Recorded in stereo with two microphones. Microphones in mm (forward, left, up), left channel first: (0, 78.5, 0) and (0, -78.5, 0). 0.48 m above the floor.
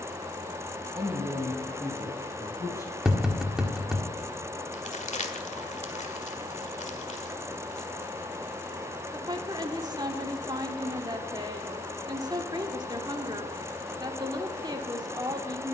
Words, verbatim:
Angenehm klingt het heel goed. The piper and his son had a fine dinner that day, and so great was their hunger that the little pig was all eaten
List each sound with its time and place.
0.9 s a man speaking: centre (ahead or behind), 4 m; by 2.9 s 20° left (ahead or behind), 3.5 m
3.0 s tapping: 5° right (ahead or behind), 1.4 m
4.7 s crumpling: 45° left (ahead or behind), 1.5 m
9.1 s a woman speaking: 25° right (ahead or behind), 1.1 m